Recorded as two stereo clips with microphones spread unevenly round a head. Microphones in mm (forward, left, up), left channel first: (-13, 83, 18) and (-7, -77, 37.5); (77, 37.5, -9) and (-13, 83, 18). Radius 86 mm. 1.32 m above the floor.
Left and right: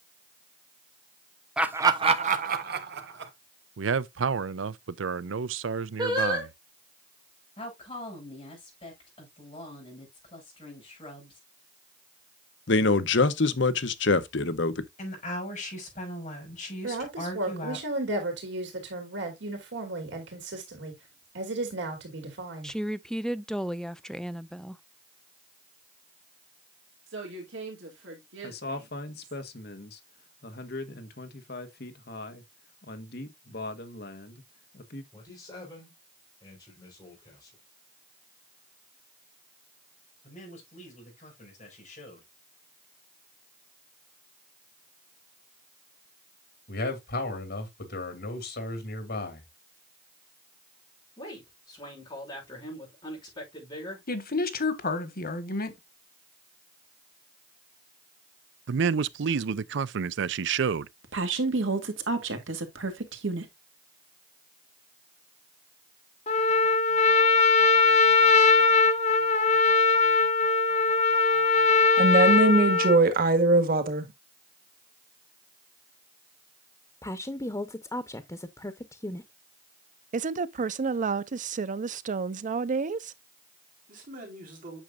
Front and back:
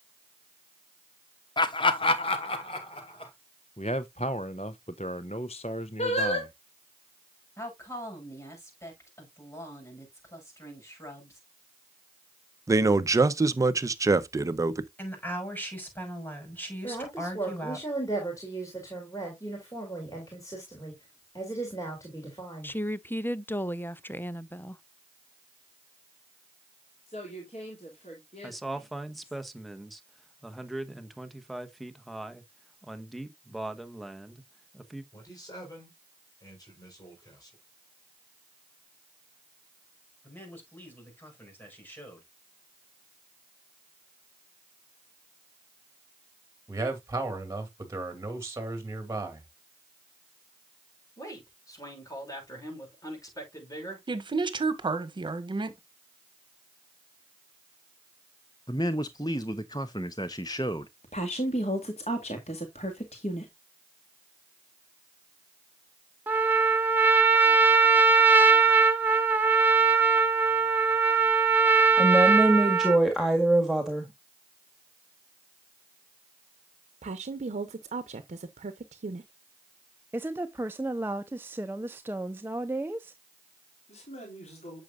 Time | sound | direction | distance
1.6 | laughter | straight ahead | 1.1 m
3.8 | a man speaking | 80° right | 0.6 m
6.0 | singing | 25° right | 3 m
7.6 | a woman speaking | 30° left | 7 m
12.7 | a man speaking | 100° left | 0.8 m
15.0 | a woman speaking | 45° left | 6.5 m
16.8 | a woman speaking | 95° right | 3 m
22.6 | a woman speaking | 15° left | 0.6 m
27.1 | a woman speaking | 75° right | 2.5 m
28.4 | a man speaking | 65° left | 1.3 m
35.1 | a man speaking | 25° left | 4 m
40.2 | a man speaking | 45° left | 5.5 m
46.7 | a man speaking | 90° left | 2.5 m
51.2 | a man speaking | 30° left | 6 m
54.1 | a woman speaking | 110° left | 1.5 m
58.7 | a man speaking | 90° right | 0.5 m
61.0 | a woman speaking | 75° right | 1.9 m
66.3 | a trumpet | 125° left | 1.0 m
72.0 | a woman speaking | 120° right | 1.6 m
77.0 | a woman speaking | 160° left | 0.8 m
80.1 | a woman speaking | 125° right | 0.7 m
83.9 | a man speaking | 45° right | 4 m